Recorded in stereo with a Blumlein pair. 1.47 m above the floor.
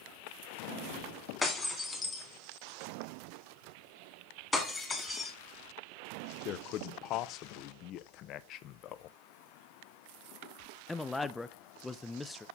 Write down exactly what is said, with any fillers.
There couldn't possibly be a connection, though. Emma Ladbrokes was the mistress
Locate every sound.
1.4 s breaking glass: 10° left, 1.9 m
6.5 s a man speaking: 35° left, 0.6 m
10.9 s a man speaking: 5° left, 0.5 m